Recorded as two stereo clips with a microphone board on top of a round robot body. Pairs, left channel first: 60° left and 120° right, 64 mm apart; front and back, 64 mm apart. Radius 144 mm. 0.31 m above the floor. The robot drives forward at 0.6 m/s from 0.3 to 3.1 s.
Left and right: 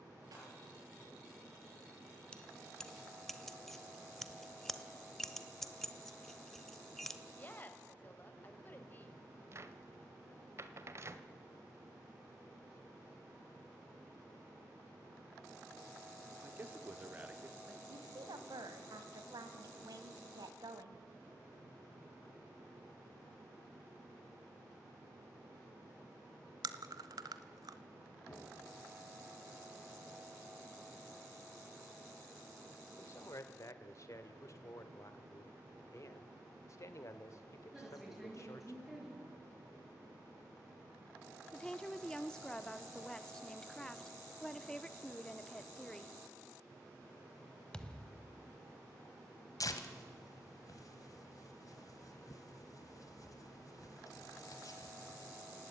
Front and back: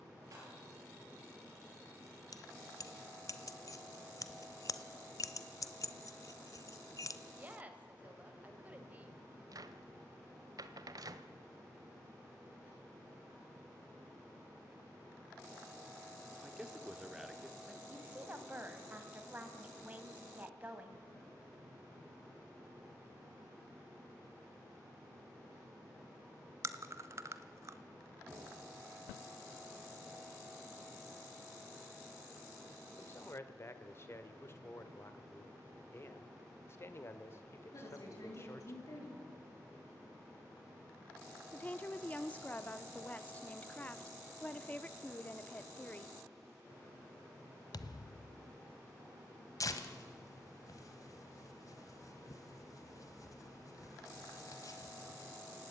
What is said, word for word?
Yes, Hilda, I could indeed. I guess it was erratic. You see the bird after flapping its wings to get going. Somewhere at the back of the shed, he pushed forward a block of wood, and, standing on this, he fixed something to his short teeth. The painter was a young scrub out of the West named Kraft, who had a favorite food and a pet theory.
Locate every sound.
0.3 s dishes clattering: 145° right, 7.5 m
2.3 s keys jangling: 20° right, 1.6 m; by 7.2 s 25° right, 1.2 m
7.4 s a woman speaking: 115° left, 2.5 m
9.5 s a cupboard door: 165° right, 1.3 m
16.4 s a man speaking: 105° right, 1.4 m
17.9 s a woman speaking: 115° right, 2.5 m
26.6 s chewing: 140° right, 1.2 m
28.3 s knocking: 110° left, 5.5 m
33.0 s a man speaking: 40° left, 1.5 m
37.7 s a woman speaking: 35° right, 7 m
41.5 s a woman speaking: straight ahead, 1.1 m
47.7 s a thud: 20° right, 0.5 m
49.6 s tearing paper: 30° left, 1.7 m